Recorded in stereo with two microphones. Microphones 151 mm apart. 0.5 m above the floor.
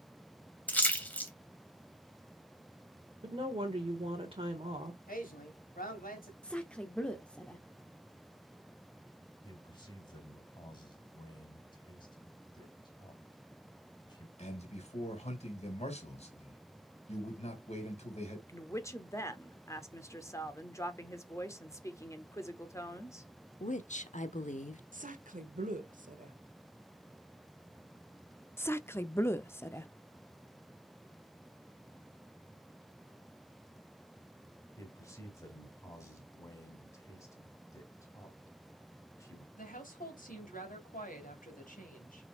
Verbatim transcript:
But no wonder you want a time off. Occasionally. Brown glance at Sacré bleu, Sarah. It perceives that it pauses for them space to talk. And before hunting them mercilessly, you would not wait until they had... Which of them? Asked Mistress Salvin, dropping his voice and speaking in quizzical tones. Which, I believe... Sacré bleu, Sarah. Sacré bleu, Sarah. It perceives that in the pauses of weighing and tasting, they talk. The household seemed rather quiet after the change.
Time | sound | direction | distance
0.7 | a splash | 10° left (ahead or behind) | 2 m
3.2 | a woman speaking | 40° right (ahead or behind) | 1.9 m
5.1 | a man speaking | 70° left (ahead or behind) | 3 m
6.4 | a woman speaking | 5° left (ahead or behind) | 1.1 m
9.4 | a man speaking | 30° left (ahead or behind) | 4 m
14.4 | a man speaking | 45° left (ahead or behind) | 3.5 m
18.5 | a woman speaking | 20° left (ahead or behind) | 1.5 m
23.6 | a woman speaking | 55° left (ahead or behind) | 1.0 m
24.9 | a woman speaking | 60° right (ahead or behind) | 1.4 m
28.6 | a woman speaking | 15° left (ahead or behind) | 0.6 m
34.8 | a man speaking | 20° left (ahead or behind) | 3 m
39.5 | a woman speaking | 65° left (ahead or behind) | 3 m